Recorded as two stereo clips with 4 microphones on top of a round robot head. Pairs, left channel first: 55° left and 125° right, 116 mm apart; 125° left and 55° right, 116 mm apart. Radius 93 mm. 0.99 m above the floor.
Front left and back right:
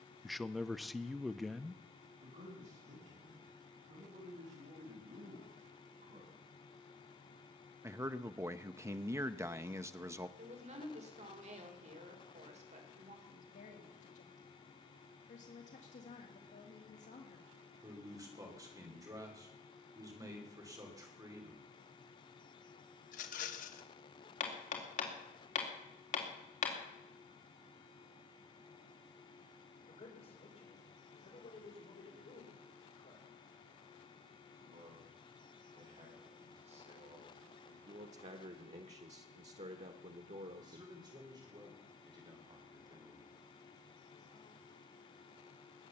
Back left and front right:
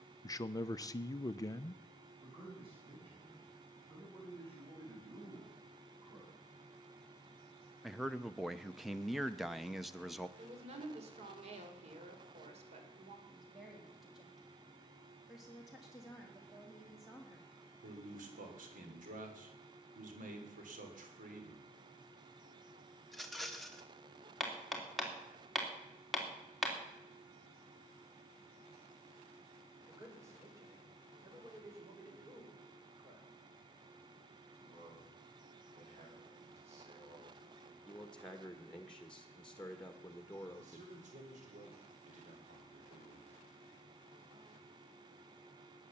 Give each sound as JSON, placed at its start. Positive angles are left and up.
{"t": 0.2, "sound": "a man speaking", "azimuth_deg": 145, "distance_m": 0.6}
{"t": 2.2, "sound": "a man speaking", "azimuth_deg": -105, "distance_m": 8.5}
{"t": 7.8, "sound": "a man speaking", "azimuth_deg": -140, "distance_m": 0.7}
{"t": 10.4, "sound": "a woman speaking", "azimuth_deg": -90, "distance_m": 3.0}
{"t": 13.3, "sound": "a woman speaking", "azimuth_deg": 35, "distance_m": 1.9}
{"t": 17.8, "sound": "a man speaking", "azimuth_deg": -60, "distance_m": 3.5}
{"t": 23.1, "sound": "a rattle", "azimuth_deg": 35, "distance_m": 1.1}
{"t": 24.4, "sound": "hammering", "azimuth_deg": 35, "distance_m": 3.0}
{"t": 29.9, "sound": "a man speaking", "azimuth_deg": 15, "distance_m": 4.5}
{"t": 34.5, "sound": "a man speaking", "azimuth_deg": -90, "distance_m": 7.5}
{"t": 37.9, "sound": "a man speaking", "azimuth_deg": -150, "distance_m": 1.2}
{"t": 40.6, "sound": "a man speaking", "azimuth_deg": -70, "distance_m": 5.5}